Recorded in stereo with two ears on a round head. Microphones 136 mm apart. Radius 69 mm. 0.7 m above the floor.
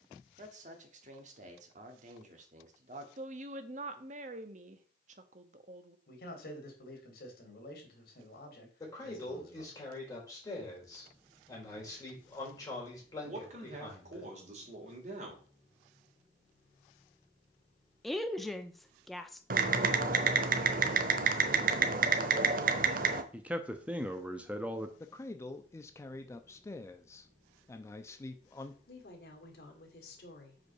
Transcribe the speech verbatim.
But such extreme states are dangerous things to dogmen. So you would not marry me, chuckled the old woman. We cannot say that this belief consists in a relation to a single object. The cradle is carried upstairs, and I sleep on Charlie's blanket. What can have caused the slowing down? Engines, gasped. He kept the thing over his head all the... The cradle is carried upstairs, and I sleep on... Levi now went on with his story.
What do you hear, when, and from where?
0.4 s a man speaking: 50° right (ahead or behind), 1.6 m
3.2 s a woman speaking: 50° right (ahead or behind), 0.8 m
6.1 s a man speaking: 65° left (ahead or behind), 2.5 m
8.8 s a man speaking: 25° left (ahead or behind), 3.5 m
13.2 s a man speaking: 50° right (ahead or behind), 3 m
18.0 s a woman speaking: centre (ahead or behind), 0.7 m
19.5 s typing on a keyboard: 60° right (ahead or behind), 0.8 m
23.3 s a man speaking: 10° right (ahead or behind), 0.7 m
25.0 s a man speaking: 20° left (ahead or behind), 0.5 m
28.9 s a woman speaking: 70° left (ahead or behind), 2.0 m